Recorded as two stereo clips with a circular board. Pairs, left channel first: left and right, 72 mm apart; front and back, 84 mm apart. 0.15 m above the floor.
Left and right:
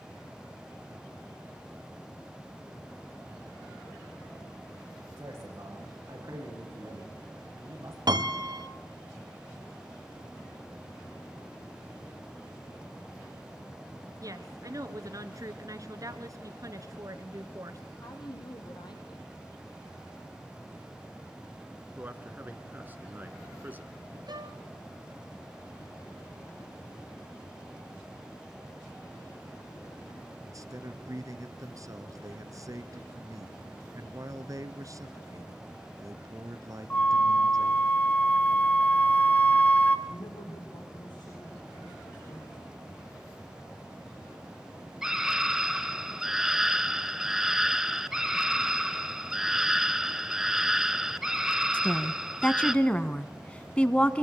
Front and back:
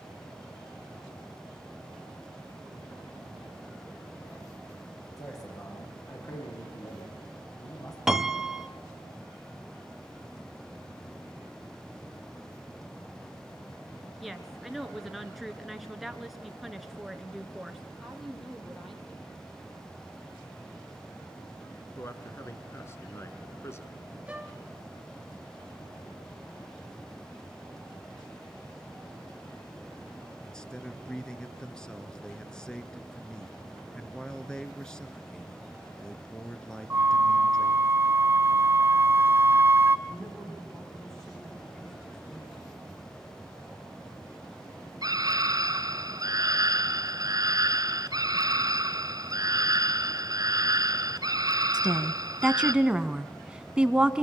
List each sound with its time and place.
5.2 s a man speaking: 40° right, 8 m
8.1 s a piano: 95° right, 1.1 m
14.2 s a woman speaking: 90° right, 1.7 m
18.0 s a woman speaking: 90° left, 4.5 m
22.0 s a man speaking: 40° right, 1.7 m
24.3 s a violin: 100° right, 2.5 m
30.4 s a man speaking: 80° right, 1.8 m
36.9 s a flute: 145° left, 1.2 m
40.1 s a man speaking: 80° left, 9.5 m
45.0 s a scream: 170° right, 1.8 m
51.7 s a woman speaking: 125° left, 1.0 m